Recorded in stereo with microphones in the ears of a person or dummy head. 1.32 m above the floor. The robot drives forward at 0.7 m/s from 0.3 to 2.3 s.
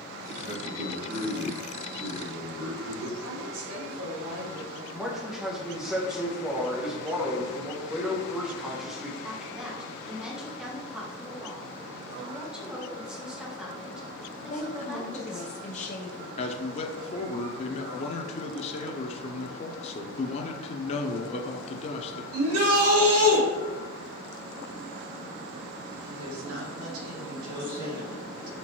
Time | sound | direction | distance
0.4 | a man speaking | 35° right (ahead or behind) | 2 m
3.2 | a woman speaking | 75° right (ahead or behind) | 1.2 m
4.9 | a man speaking | 5° right (ahead or behind) | 0.8 m
9.2 | a woman speaking | 5° right (ahead or behind) | 1.2 m
14.4 | a woman speaking | 40° left (ahead or behind) | 0.8 m
16.4 | a man speaking | 35° left (ahead or behind) | 0.5 m
22.3 | a shout | 85° right | 1.8 m
26.0 | a woman speaking | 80° right | 1.7 m
27.5 | a man speaking | 25° right (ahead or behind) | 2 m